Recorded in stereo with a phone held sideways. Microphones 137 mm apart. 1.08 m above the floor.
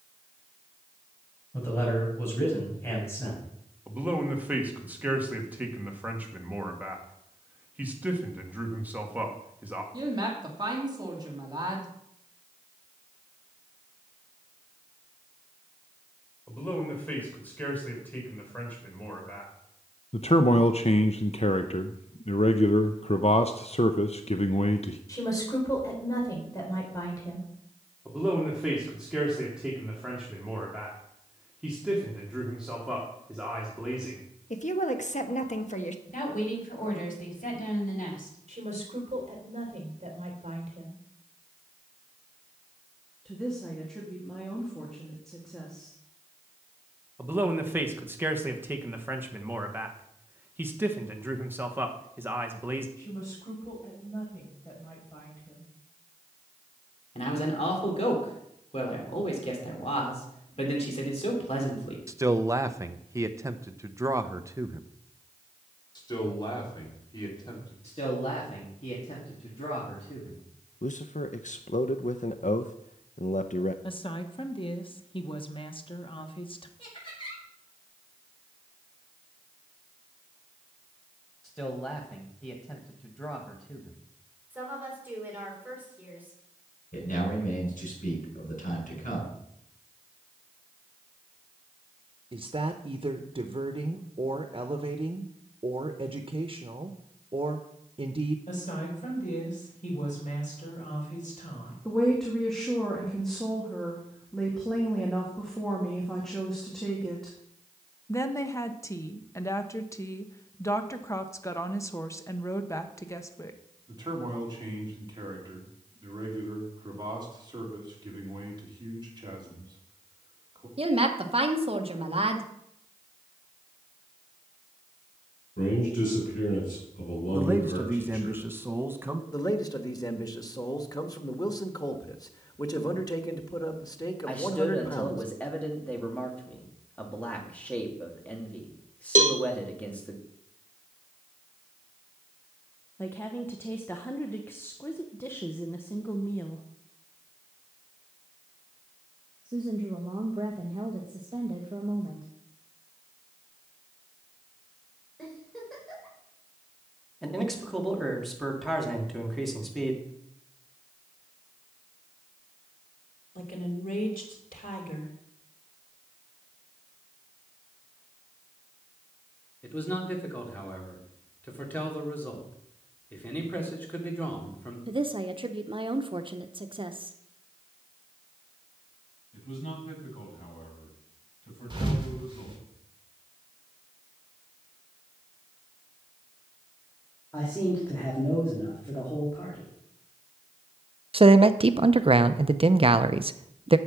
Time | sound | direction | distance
1.5 | a man speaking | 20° left (ahead or behind) | 5.5 m
3.9 | a man speaking | 10° right (ahead or behind) | 1.8 m
9.9 | a woman speaking | 30° right (ahead or behind) | 2.5 m
16.5 | a man speaking | 15° left (ahead or behind) | 4 m
20.1 | a man speaking | 50° left (ahead or behind) | 0.5 m
25.1 | a woman speaking | 25° left (ahead or behind) | 3.5 m
28.1 | a man speaking | 5° right (ahead or behind) | 2.0 m
34.5 | a woman speaking | 60° left (ahead or behind) | 1.1 m
36.0 | a woman speaking | 75° left (ahead or behind) | 4.5 m
38.5 | a woman speaking | 55° right (ahead or behind) | 3.5 m
43.2 | a woman speaking | 5° left (ahead or behind) | 1.8 m
47.2 | a man speaking | 15° right (ahead or behind) | 1.2 m
53.0 | a woman speaking | 20° left (ahead or behind) | 6 m
57.1 | a man speaking | 50° left (ahead or behind) | 3 m
62.1 | a man speaking | 20° right (ahead or behind) | 0.7 m
66.0 | a man speaking | 30° left (ahead or behind) | 3.5 m
67.8 | a man speaking | 50° left (ahead or behind) | 2.5 m
70.8 | a man speaking | 60° left (ahead or behind) | 0.5 m
73.8 | a woman speaking | 40° left (ahead or behind) | 1.1 m
76.8 | laughter | 40° left (ahead or behind) | 6 m
81.4 | a man speaking | 15° left (ahead or behind) | 1.4 m
84.5 | a woman speaking | 15° right (ahead or behind) | 4 m
86.9 | a man speaking | 70° left (ahead or behind) | 5.5 m
92.3 | a woman speaking | 40° right (ahead or behind) | 0.8 m
98.5 | a woman speaking | 65° left (ahead or behind) | 4.5 m
101.8 | a woman speaking | 5° left (ahead or behind) | 1.9 m
108.1 | a woman speaking | 20° left (ahead or behind) | 1.0 m
113.9 | a man speaking | 30° right (ahead or behind) | 3 m
120.8 | a woman speaking | 45° right (ahead or behind) | 1.2 m
125.6 | a man speaking | 80° left | 4.5 m
127.3 | a man speaking | 15° right (ahead or behind) | 1.1 m
129.3 | a man speaking | 25° left (ahead or behind) | 1.2 m
134.3 | a man speaking | 10° left (ahead or behind) | 2 m
139.2 | a cowbell | 65° right (ahead or behind) | 1.1 m
143.0 | a woman speaking | 15° left (ahead or behind) | 0.8 m
149.4 | a woman speaking | 35° right (ahead or behind) | 1.2 m
155.2 | a giggle | 5° left (ahead or behind) | 4 m
157.2 | a man speaking | centre (ahead or behind) | 2.5 m
163.3 | a woman speaking | 80° left | 3 m
169.6 | a man speaking | 15° left (ahead or behind) | 2.5 m
174.9 | a woman speaking | 40° right (ahead or behind) | 0.8 m
179.3 | a man speaking | 50° left (ahead or behind) | 6.5 m
181.7 | a thud | 35° right (ahead or behind) | 1.4 m
187.3 | a man speaking | 15° left (ahead or behind) | 3 m
191.1 | a man speaking | 45° right (ahead or behind) | 0.5 m